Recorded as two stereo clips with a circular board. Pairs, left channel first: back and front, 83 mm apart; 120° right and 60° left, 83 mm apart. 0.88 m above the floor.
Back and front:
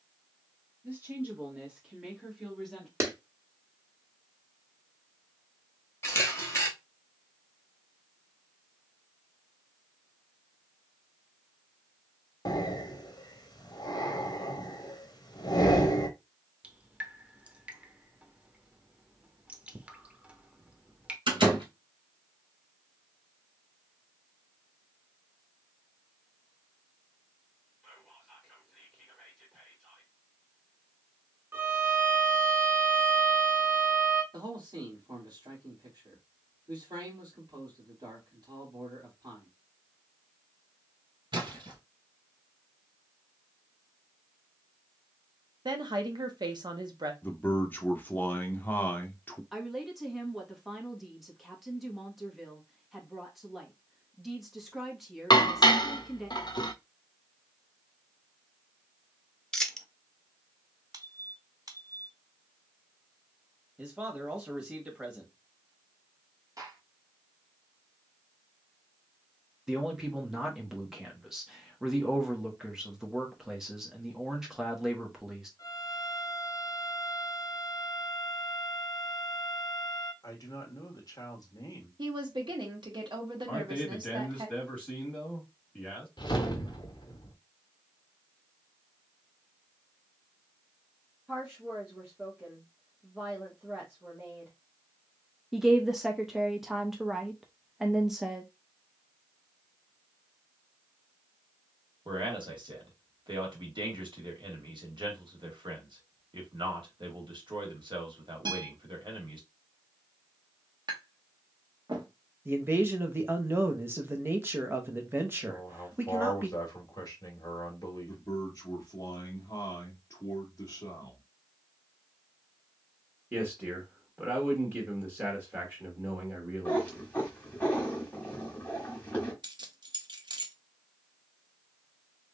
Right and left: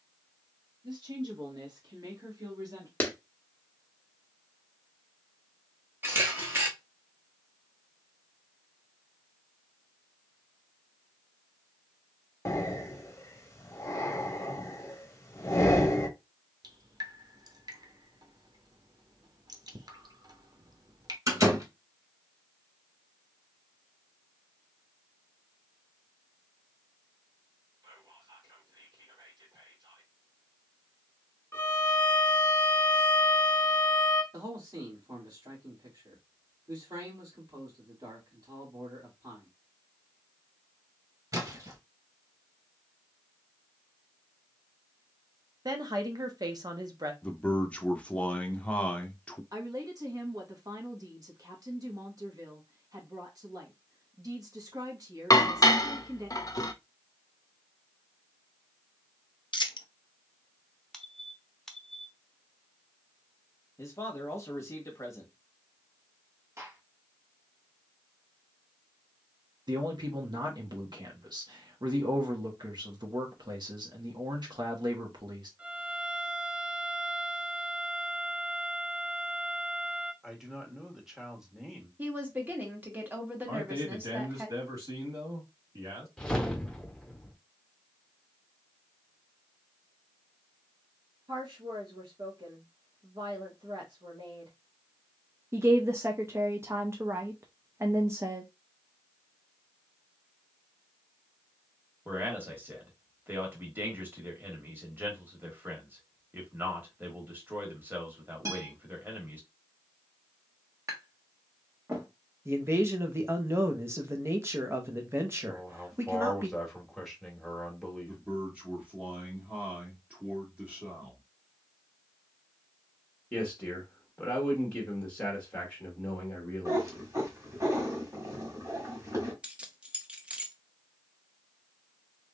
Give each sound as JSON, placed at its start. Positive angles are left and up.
{"t": 0.8, "sound": "a woman speaking", "azimuth_deg": 60, "distance_m": 1.9}
{"t": 3.0, "sound": "a clap", "azimuth_deg": -50, "distance_m": 1.1}
{"t": 6.0, "sound": "a camera shutter", "azimuth_deg": 125, "distance_m": 1.2}
{"t": 12.4, "sound": "breathing", "azimuth_deg": -170, "distance_m": 0.8}
{"t": 16.6, "sound": "dripping", "azimuth_deg": 70, "distance_m": 0.7}
{"t": 21.3, "sound": "a door slam", "azimuth_deg": 10, "distance_m": 2.5}
{"t": 27.8, "sound": "whispering", "azimuth_deg": 85, "distance_m": 2.0}
{"t": 31.5, "sound": "a violin", "azimuth_deg": -60, "distance_m": 1.0}
{"t": 34.3, "sound": "a man speaking", "azimuth_deg": 25, "distance_m": 2.5}
{"t": 41.3, "sound": "a splash", "azimuth_deg": 15, "distance_m": 2.5}
{"t": 45.6, "sound": "a woman speaking", "azimuth_deg": 25, "distance_m": 1.0}
{"t": 47.2, "sound": "a man speaking", "azimuth_deg": -170, "distance_m": 0.7}
{"t": 49.5, "sound": "a woman speaking", "azimuth_deg": 90, "distance_m": 1.4}
{"t": 55.3, "sound": "dishes clattering", "azimuth_deg": -160, "distance_m": 0.5}
{"t": 59.5, "sound": "a dropped coin", "azimuth_deg": -100, "distance_m": 0.6}
{"t": 60.9, "sound": "a squeak", "azimuth_deg": -35, "distance_m": 0.9}
{"t": 63.8, "sound": "a man speaking", "azimuth_deg": -75, "distance_m": 1.1}
{"t": 66.6, "sound": "a gunshot", "azimuth_deg": 20, "distance_m": 1.4}
{"t": 69.7, "sound": "a man speaking", "azimuth_deg": 85, "distance_m": 1.1}
{"t": 75.6, "sound": "a violin", "azimuth_deg": 135, "distance_m": 0.8}
{"t": 80.2, "sound": "a man speaking", "azimuth_deg": 145, "distance_m": 1.3}
{"t": 82.0, "sound": "a woman speaking", "azimuth_deg": -5, "distance_m": 1.4}
{"t": 83.5, "sound": "a man speaking", "azimuth_deg": 100, "distance_m": 2.0}
{"t": 86.2, "sound": "a whoosh", "azimuth_deg": 160, "distance_m": 0.9}
{"t": 91.3, "sound": "a woman speaking", "azimuth_deg": 80, "distance_m": 1.4}
{"t": 95.5, "sound": "a woman speaking", "azimuth_deg": 85, "distance_m": 0.6}
{"t": 102.0, "sound": "a man speaking", "azimuth_deg": -5, "distance_m": 1.7}
{"t": 108.5, "sound": "a guitar", "azimuth_deg": 15, "distance_m": 1.4}
{"t": 110.9, "sound": "tapping", "azimuth_deg": 10, "distance_m": 1.5}
{"t": 112.5, "sound": "a man speaking", "azimuth_deg": 35, "distance_m": 0.8}
{"t": 115.5, "sound": "a man speaking", "azimuth_deg": 150, "distance_m": 1.5}
{"t": 118.0, "sound": "a man speaking", "azimuth_deg": 130, "distance_m": 1.4}
{"t": 123.3, "sound": "a man speaking", "azimuth_deg": -55, "distance_m": 1.2}
{"t": 126.7, "sound": "a cat meowing", "azimuth_deg": 110, "distance_m": 1.5}
{"t": 129.4, "sound": "keys jangling", "azimuth_deg": -15, "distance_m": 0.6}